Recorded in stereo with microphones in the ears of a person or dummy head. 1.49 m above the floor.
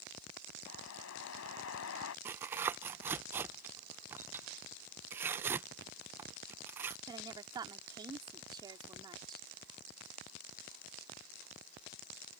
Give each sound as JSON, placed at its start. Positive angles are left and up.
{"t": 0.7, "sound": "a whoosh", "side_deg": 70}
{"t": 2.2, "sound": "tearing paper", "side_deg": -10}
{"t": 7.1, "sound": "a woman speaking", "side_deg": -20}